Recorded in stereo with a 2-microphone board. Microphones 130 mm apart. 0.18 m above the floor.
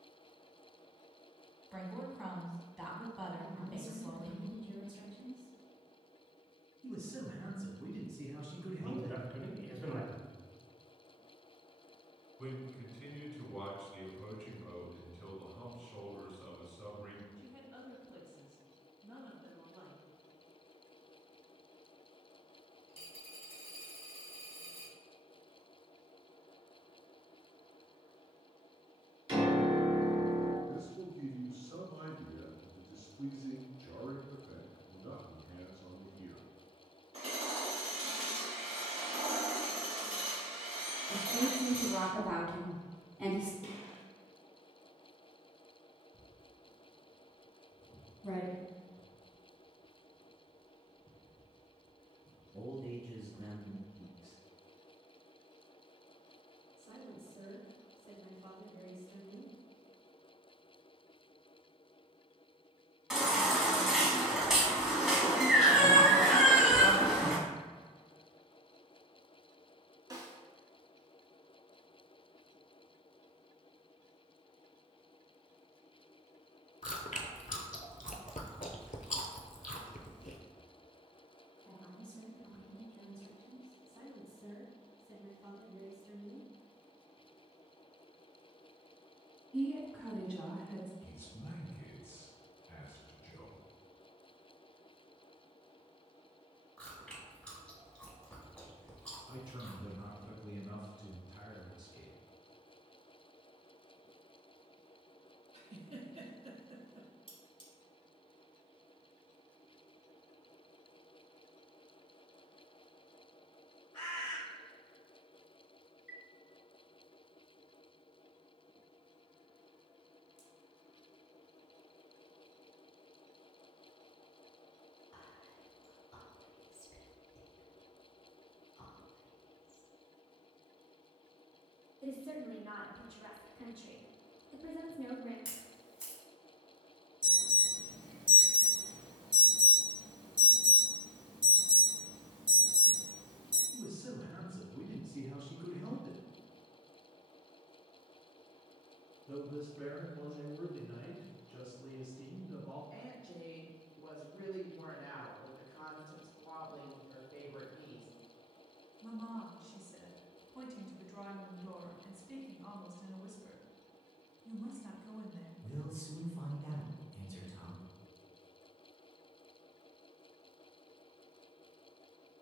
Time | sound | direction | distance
1.7 | a woman speaking | centre (ahead or behind) | 1.0 m
3.4 | a woman speaking | 40° right (ahead or behind) | 1.9 m
6.8 | a man speaking | 25° right (ahead or behind) | 1.3 m
8.8 | a man speaking | 5° right (ahead or behind) | 1.0 m
12.4 | a man speaking | centre (ahead or behind) | 1.5 m
17.4 | a woman speaking | 20° right (ahead or behind) | 1.5 m
22.9 | a dropped coin | 50° left (ahead or behind) | 1.9 m
29.3 | a piano | 40° right (ahead or behind) | 1.9 m
30.6 | a man speaking | 50° right (ahead or behind) | 1.9 m
37.1 | hammering | 60° right (ahead or behind) | 1.8 m
41.1 | a woman speaking | 10° right (ahead or behind) | 1.5 m
43.6 | a gunshot | 55° left (ahead or behind) | 1.8 m
46.1 | writing | 30° left (ahead or behind) | 1.4 m
52.5 | a man speaking | 35° right (ahead or behind) | 1.2 m
56.8 | a woman speaking | 50° right (ahead or behind) | 1.9 m
63.1 | a baby crying | 5° right (ahead or behind) | 0.9 m
70.1 | a snare drum | 30° right (ahead or behind) | 0.9 m
76.8 | chewing | 85° left | 0.6 m
81.6 | a woman speaking | 10° left (ahead or behind) | 1.6 m
83.9 | a woman speaking | 25° right (ahead or behind) | 1.1 m
89.5 | a woman speaking | 5° right (ahead or behind) | 1.2 m
91.0 | a man speaking | 20° left (ahead or behind) | 1.2 m
96.8 | chewing | 10° left (ahead or behind) | 1.1 m
99.3 | a man speaking | 40° right (ahead or behind) | 1.5 m
105.5 | a giggle | 60° right (ahead or behind) | 0.8 m
107.3 | cutlery clinking | 45° left (ahead or behind) | 1.2 m
113.9 | a bird | 25° left (ahead or behind) | 2.0 m
116.1 | a chime | 10° right (ahead or behind) | 0.6 m
120.4 | a pop | 50° right (ahead or behind) | 1.3 m
125.1 | whispering | 30° left (ahead or behind) | 1.8 m
132.0 | a woman speaking | 45° right (ahead or behind) | 1.8 m
135.4 | a camera shutter | 5° right (ahead or behind) | 1.2 m
137.2 | an alarm | 40° right (ahead or behind) | 1.2 m
143.7 | a man speaking | 35° right (ahead or behind) | 1.8 m
149.3 | a man speaking | 10° right (ahead or behind) | 1.8 m
152.9 | a woman speaking | 35° left (ahead or behind) | 1.7 m
159.0 | a woman speaking | centre (ahead or behind) | 1.0 m
165.6 | a man speaking | 20° left (ahead or behind) | 1.2 m